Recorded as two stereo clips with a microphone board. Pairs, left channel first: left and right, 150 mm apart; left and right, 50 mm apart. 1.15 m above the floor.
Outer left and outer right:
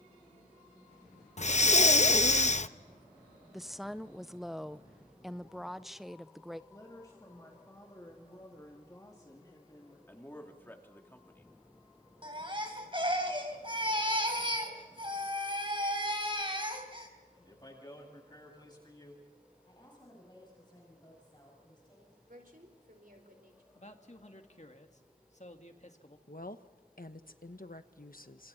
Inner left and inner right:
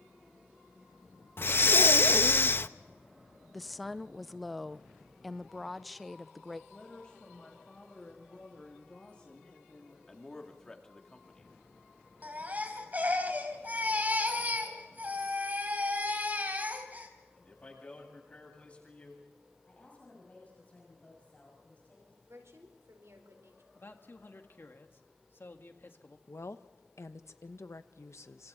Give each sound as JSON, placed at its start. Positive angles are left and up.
{"t": 1.4, "sound": "breathing", "side_deg": 50, "distance_m": 0.6}
{"t": 3.5, "sound": "a woman speaking", "side_deg": 0, "distance_m": 0.6}
{"t": 6.7, "sound": "a woman speaking", "side_deg": 25, "distance_m": 2.5}
{"t": 10.1, "sound": "a man speaking", "side_deg": 15, "distance_m": 3.0}
{"t": 12.2, "sound": "a baby crying", "side_deg": -35, "distance_m": 3.5}
{"t": 17.3, "sound": "a man speaking", "side_deg": 30, "distance_m": 9.5}
{"t": 19.7, "sound": "a woman speaking", "side_deg": 30, "distance_m": 6.0}
{"t": 22.3, "sound": "a woman speaking", "side_deg": -70, "distance_m": 4.5}
{"t": 23.8, "sound": "a man speaking", "side_deg": 50, "distance_m": 1.9}
{"t": 26.3, "sound": "a woman speaking", "side_deg": 70, "distance_m": 1.2}